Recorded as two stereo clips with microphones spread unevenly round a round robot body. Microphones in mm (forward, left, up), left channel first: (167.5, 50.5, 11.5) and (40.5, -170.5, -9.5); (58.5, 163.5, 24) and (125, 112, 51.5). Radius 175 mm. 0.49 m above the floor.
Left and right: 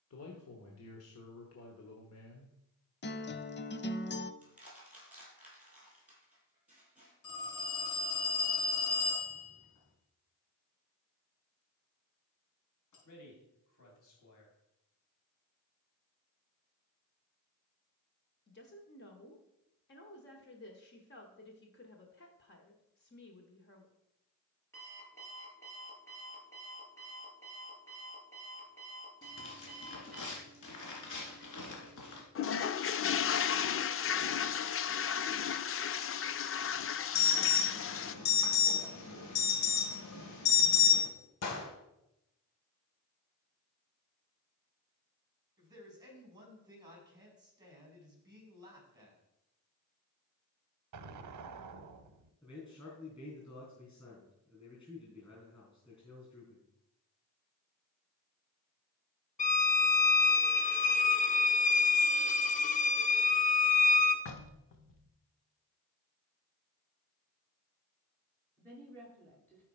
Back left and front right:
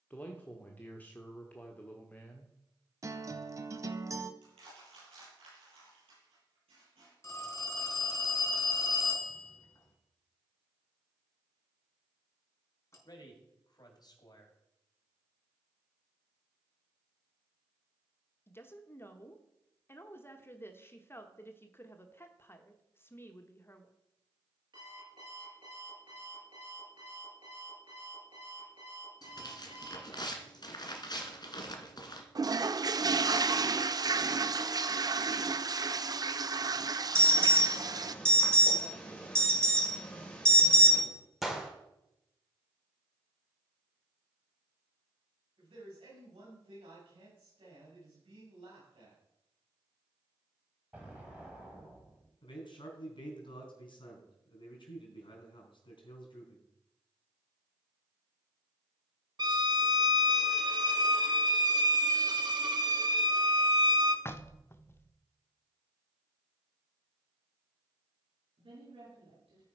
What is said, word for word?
"Delightful, my dear sir," replied the little man. "Ready!" cried the squire. "He doesn't know?" And always after this she felt that if you could have a pet pirate, Smee would be her one. If there is any one thing I can't stand, it is being laughed at." The man sharply bade the dogs be silent, and they retreated behind the house, their tails drooping. Then he recollected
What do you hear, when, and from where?
0.1 s a man speaking: 90° left, 1.2 m
3.0 s a guitar: 10° left, 0.8 m
4.4 s crushing: 55° right, 5 m
7.2 s a phone ringing: 90° left, 4 m
13.1 s a man speaking: 115° left, 2.5 m
18.5 s a woman speaking: 110° left, 1.0 m
24.7 s an alarm clock: 20° right, 5 m
29.2 s tearing paper: 100° left, 2 m
32.4 s a toilet flushing: 20° left, 0.6 m
37.1 s an alarm: 75° left, 2 m
41.4 s a gunshot: 60° left, 2 m
45.6 s a man speaking: 45° right, 5 m
50.9 s an explosion: 120° right, 0.7 m
52.4 s a man speaking: 135° left, 3.5 m
59.4 s a violin: 5° left, 1.2 m
64.2 s knocking: 100° left, 0.8 m
68.6 s a woman speaking: 25° right, 6.5 m